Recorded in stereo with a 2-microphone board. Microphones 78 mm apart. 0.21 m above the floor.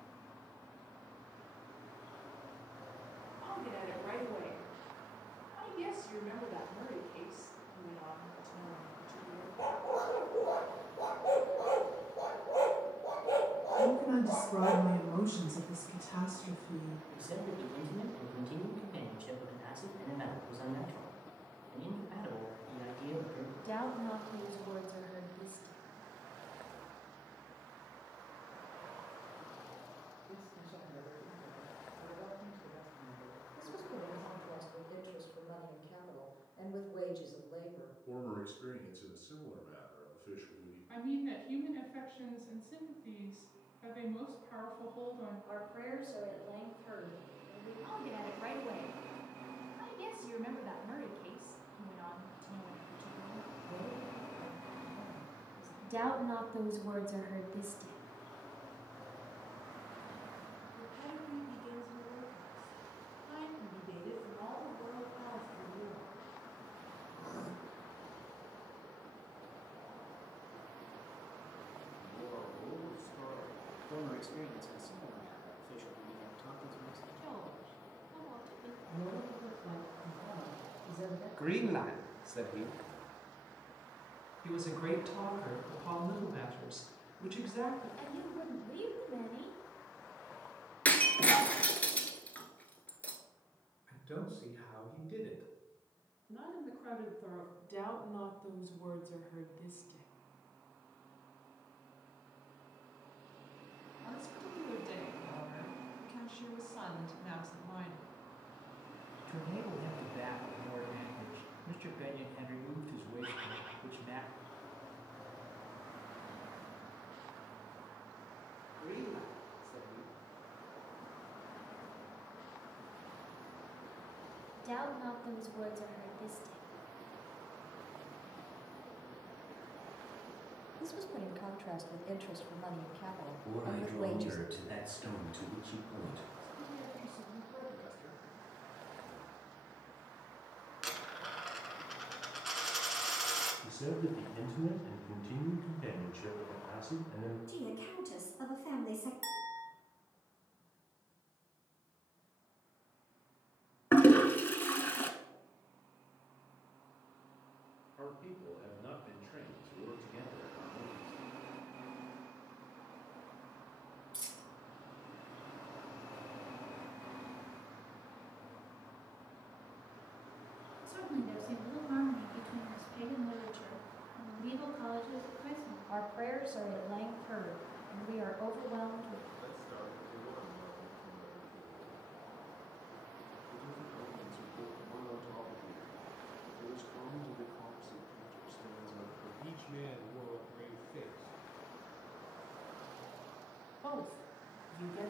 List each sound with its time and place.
3.4 s a woman speaking: 5° left (ahead or behind), 3.5 m
9.6 s a dog barking: 50° left (ahead or behind), 1.5 m
13.8 s a woman speaking: 35° left (ahead or behind), 1.5 m
17.1 s a man speaking: 15° right (ahead or behind), 1.9 m
23.6 s a woman speaking: 20° left (ahead or behind), 1.0 m
30.3 s a man speaking: 15° right (ahead or behind), 4 m
33.6 s a woman speaking: 60° left (ahead or behind), 2.5 m
38.1 s a man speaking: 25° left (ahead or behind), 2.5 m
40.9 s a woman speaking: 15° left (ahead or behind), 3.5 m
45.5 s a woman speaking: 20° right (ahead or behind), 3.5 m
47.8 s a woman speaking: 20° right (ahead or behind), 1.3 m
53.6 s a woman speaking: 60° left (ahead or behind), 2.5 m
55.8 s a woman speaking: 30° right (ahead or behind), 1.1 m
60.8 s a woman speaking: centre (ahead or behind), 3 m
67.2 s writing: 50° left (ahead or behind), 1.2 m
71.9 s a man speaking: 35° left (ahead or behind), 1.3 m
73.9 s a man speaking: 5° left (ahead or behind), 1.7 m
77.2 s a woman speaking: 15° right (ahead or behind), 1.4 m
78.9 s a woman speaking: centre (ahead or behind), 3 m
81.4 s a man speaking: 10° right (ahead or behind), 1.0 m
84.4 s a woman speaking: 15° right (ahead or behind), 2.5 m
88.0 s a woman speaking: 20° left (ahead or behind), 1.0 m
90.8 s breaking glass: 20° left (ahead or behind), 0.8 m
93.9 s a man speaking: 10° left (ahead or behind), 3.5 m
96.3 s a woman speaking: 10° right (ahead or behind), 3.5 m
97.6 s a woman speaking: 25° left (ahead or behind), 1.3 m
104.0 s a woman speaking: 10° left (ahead or behind), 1.6 m
109.3 s a man speaking: 30° right (ahead or behind), 1.1 m
113.2 s a bird: 15° right (ahead or behind), 1.8 m
118.8 s a man speaking: 35° right (ahead or behind), 2.0 m
124.6 s a woman speaking: 5° left (ahead or behind), 1.3 m
130.8 s a woman speaking: centre (ahead or behind), 1.0 m
133.4 s a man speaking: 20° right (ahead or behind), 3.5 m
136.6 s a man speaking: 10° right (ahead or behind), 4 m
140.8 s a dropped coin: centre (ahead or behind), 1.2 m
143.6 s a man speaking: 15° left (ahead or behind), 1.5 m
147.5 s a woman speaking: 35° left (ahead or behind), 2 m
149.2 s a clink: 35° right (ahead or behind), 0.8 m
153.9 s a toilet flushing: 25° left (ahead or behind), 0.6 m
158.0 s a man speaking: 15° left (ahead or behind), 3 m
164.1 s a dropped coin: 85° left, 1.8 m
170.9 s a woman speaking: 20° right (ahead or behind), 2 m
175.9 s a woman speaking: 15° right (ahead or behind), 0.9 m
179.4 s a man speaking: 40° right (ahead or behind), 2.5 m
183.5 s a man speaking: 5° left (ahead or behind), 2 m
189.4 s a man speaking: 20° left (ahead or behind), 1.3 m
193.8 s a woman speaking: 25° left (ahead or behind), 1.2 m